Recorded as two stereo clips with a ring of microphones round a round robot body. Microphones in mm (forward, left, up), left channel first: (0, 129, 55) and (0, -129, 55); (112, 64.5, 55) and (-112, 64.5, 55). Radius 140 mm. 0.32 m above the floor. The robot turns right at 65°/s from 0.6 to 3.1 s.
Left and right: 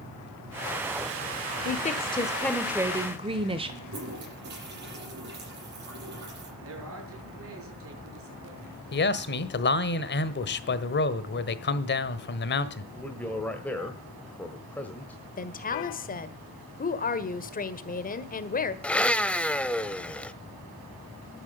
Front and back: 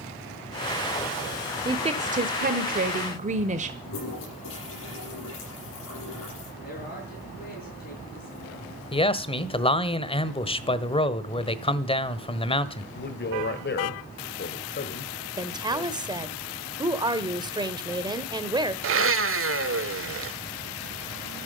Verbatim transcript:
We fixed his penetrating greenish. He asked me to lie in ambush by the road where they come down from the mountain. We'll be all right there. Then Talus said, "Who are you, strange maiden, and where?"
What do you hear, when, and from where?
1.6 s a woman speaking: 120° left, 1.1 m; by 3.7 s 145° right, 1.1 m
3.8 s a toilet flushing: 40° right, 6.5 m
6.6 s a man speaking: 55° right, 7.5 m
8.9 s a man speaking: 60° left, 1.4 m
12.9 s a man speaking: 10° left, 1.4 m
15.4 s a woman speaking: 120° left, 1.6 m
18.8 s a blender: 175° left, 0.7 m